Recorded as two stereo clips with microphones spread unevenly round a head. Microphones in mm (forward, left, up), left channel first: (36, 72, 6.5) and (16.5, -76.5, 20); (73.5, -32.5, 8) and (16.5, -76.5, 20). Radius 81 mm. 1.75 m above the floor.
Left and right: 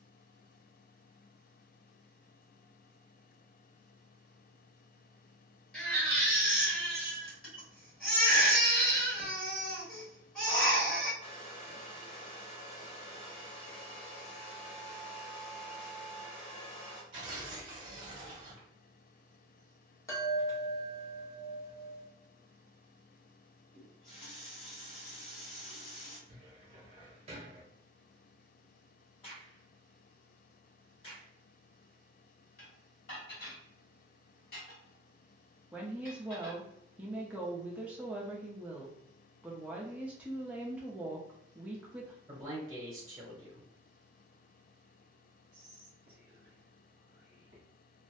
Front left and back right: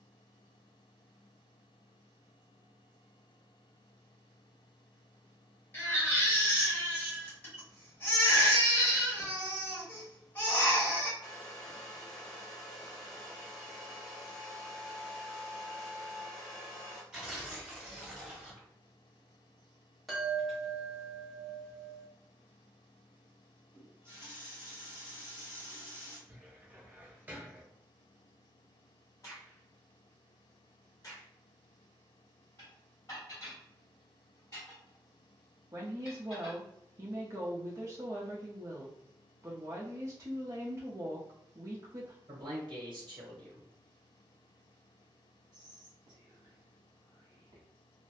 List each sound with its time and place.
5.7 s a baby crying: 5° right, 1.1 m
11.2 s a hair dryer: 50° left, 0.9 m
17.1 s tearing paper: 80° right, 1.1 m
20.1 s a chime: 145° left, 0.6 m
23.7 s a running tap: 45° left, 1.6 m
26.3 s a cupboard door: 100° right, 0.6 m
29.2 s a crack: 50° left, 1.2 m
32.6 s dishes clattering: 110° left, 1.5 m
35.7 s a woman speaking: 175° right, 0.5 m
42.3 s a man speaking: 170° right, 1.0 m
45.5 s whispering: 130° right, 0.7 m